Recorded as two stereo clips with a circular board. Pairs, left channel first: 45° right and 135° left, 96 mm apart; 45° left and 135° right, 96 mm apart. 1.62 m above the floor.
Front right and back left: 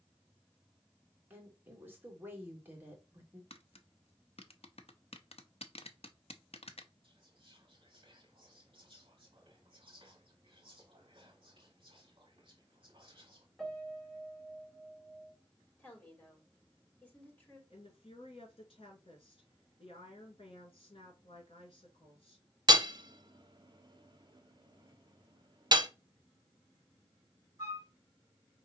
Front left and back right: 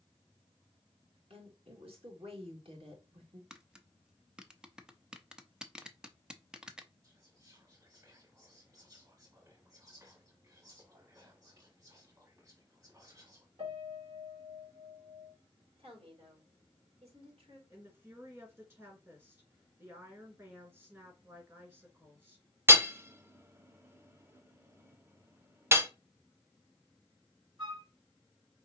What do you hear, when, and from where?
1.3 s a woman speaking: 155° right, 2 m
3.5 s tapping: 50° right, 0.7 m
7.0 s whispering: 170° left, 1.7 m
13.6 s a piano: 130° right, 1.8 m
15.8 s a woman speaking: 120° right, 4 m
17.7 s a woman speaking: 70° right, 2.5 m
22.7 s hammering: 165° left, 0.7 m
27.6 s a flute: 175° right, 2 m